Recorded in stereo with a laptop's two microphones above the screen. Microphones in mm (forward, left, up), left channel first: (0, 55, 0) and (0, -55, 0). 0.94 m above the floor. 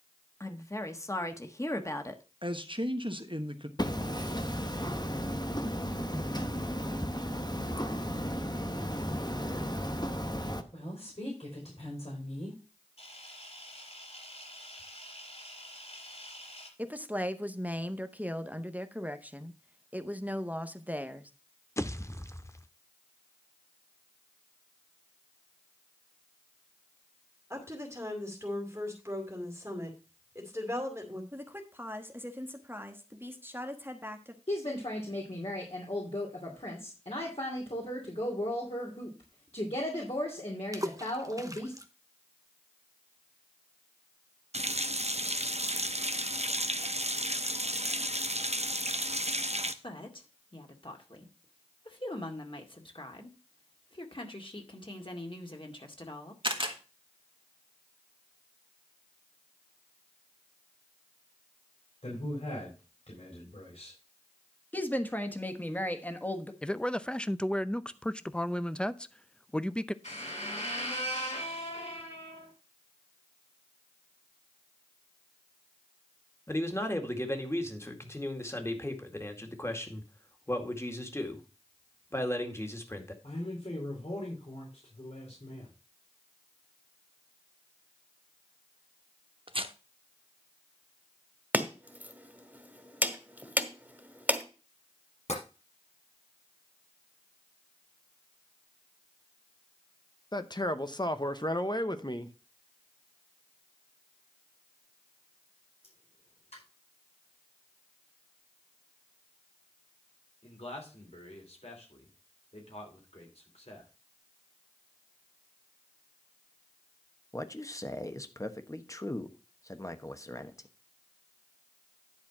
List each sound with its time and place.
0.4 s a woman speaking: 25° left (ahead or behind), 1.5 m
2.4 s a man speaking: 50° right (ahead or behind), 1.2 m
3.8 s hammering: 40° left (ahead or behind), 0.6 m
10.7 s a woman speaking: 75° left (ahead or behind), 4.5 m
13.0 s a camera shutter: 70° left (ahead or behind), 6 m
16.8 s a woman speaking: 15° right (ahead or behind), 0.6 m
21.8 s a pop: 25° left (ahead or behind), 0.6 m
27.5 s a woman speaking: 25° right (ahead or behind), 2.5 m
31.3 s a woman speaking: 20° right (ahead or behind), 1.1 m
34.5 s a woman speaking: 65° left (ahead or behind), 2.5 m
40.7 s a splash: 30° right (ahead or behind), 0.8 m
44.5 s a running tap: 75° right (ahead or behind), 0.7 m
49.8 s a woman speaking: 50° left (ahead or behind), 2 m
56.4 s a camera shutter: 50° right (ahead or behind), 1.5 m
62.0 s a man speaking: 80° left, 4 m
64.7 s a woman speaking: 15° left (ahead or behind), 1.5 m
66.6 s a man speaking: 10° left (ahead or behind), 0.6 m
70.0 s a squeak: 80° left, 5.5 m
76.5 s a man speaking: 25° left (ahead or behind), 2 m
83.2 s a man speaking: 70° left (ahead or behind), 3 m
89.5 s tearing paper: 55° right (ahead or behind), 0.7 m
91.5 s chopping: 15° right (ahead or behind), 1.7 m
95.3 s tapping: 80° left, 5 m
100.3 s a man speaking: 40° left (ahead or behind), 0.8 m
105.8 s a pop: 75° left (ahead or behind), 4 m
110.4 s a man speaking: 75° left (ahead or behind), 3.5 m
117.3 s a man speaking: 30° left (ahead or behind), 1.1 m